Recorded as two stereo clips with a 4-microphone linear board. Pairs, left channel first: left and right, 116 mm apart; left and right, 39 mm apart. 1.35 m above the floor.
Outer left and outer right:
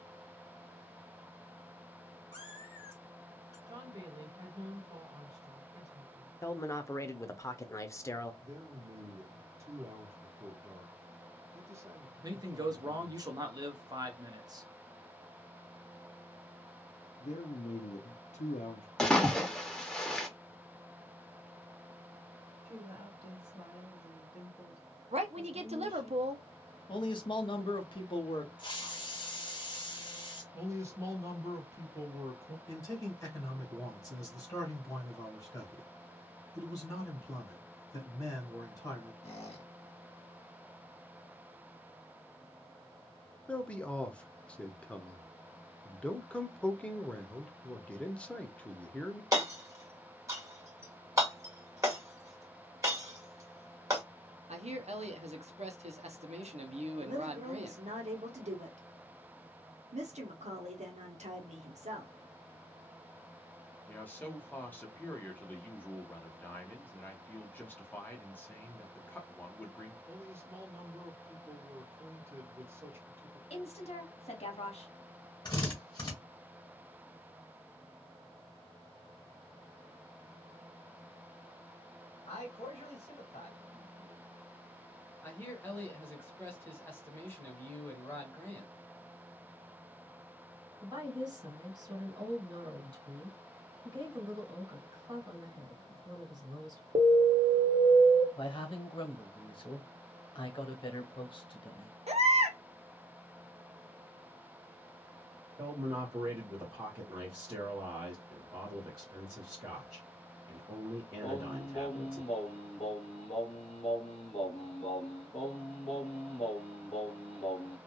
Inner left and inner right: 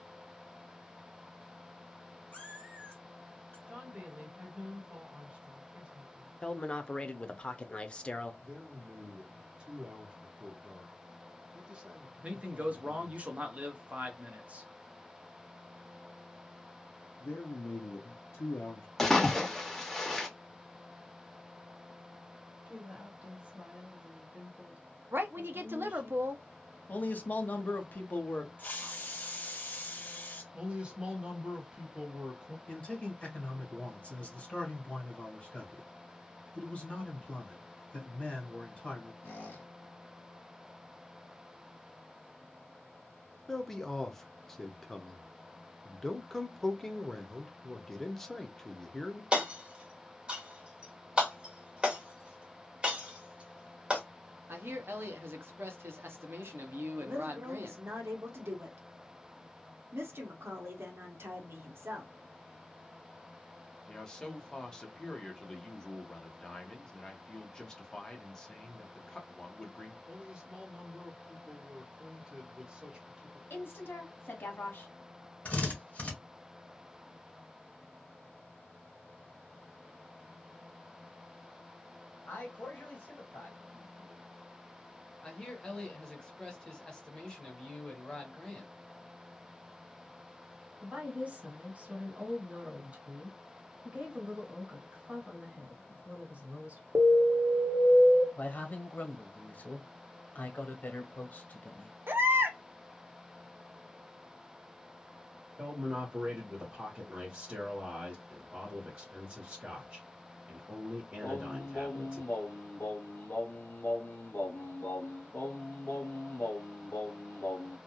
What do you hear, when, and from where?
2.3 s a cat meowing: 35° left (ahead or behind), 1.8 m
3.7 s a woman speaking: 35° right (ahead or behind), 1.5 m
6.4 s a man speaking: 25° left (ahead or behind), 0.5 m
8.4 s a man speaking: 25° right (ahead or behind), 1.1 m
12.2 s a man speaking: 35° right (ahead or behind), 0.8 m
17.2 s a man speaking: 85° left, 0.6 m
19.0 s a splash: 5° left (ahead or behind), 0.8 m
22.6 s a woman speaking: 25° right (ahead or behind), 1.3 m
25.1 s a woman speaking: 65° right (ahead or behind), 0.6 m
26.9 s a man speaking: 45° left (ahead or behind), 0.7 m
28.6 s a hiss: 45° left (ahead or behind), 0.8 m
30.5 s a man speaking: 25° right (ahead or behind), 1.5 m
32.7 s a man speaking: 35° left (ahead or behind), 1.2 m
39.2 s a squeak: 60° left (ahead or behind), 1.1 m
43.5 s a man speaking: 10° left (ahead or behind), 0.6 m
49.3 s hammering: 25° right (ahead or behind), 1.4 m
54.5 s a man speaking: 70° right (ahead or behind), 0.6 m
57.0 s a woman speaking: 80° right, 0.8 m
63.9 s a man speaking: 15° left (ahead or behind), 0.9 m
70.0 s a man speaking: 20° right (ahead or behind), 1.1 m
73.5 s a woman speaking: 60° left (ahead or behind), 1.2 m
75.5 s a drill: 35° left (ahead or behind), 1.5 m
82.3 s a man speaking: 50° left (ahead or behind), 1.3 m
85.2 s a man speaking: 20° left (ahead or behind), 1.1 m
90.8 s a woman speaking: 35° right (ahead or behind), 1.5 m
97.0 s an alarm: 70° right (ahead or behind), 0.8 m
98.4 s a man speaking: 45° left (ahead or behind), 1.0 m
102.1 s a baby crying: 65° right (ahead or behind), 0.6 m
105.6 s a man speaking: 40° right (ahead or behind), 1.1 m
111.2 s singing: 65° left (ahead or behind), 1.0 m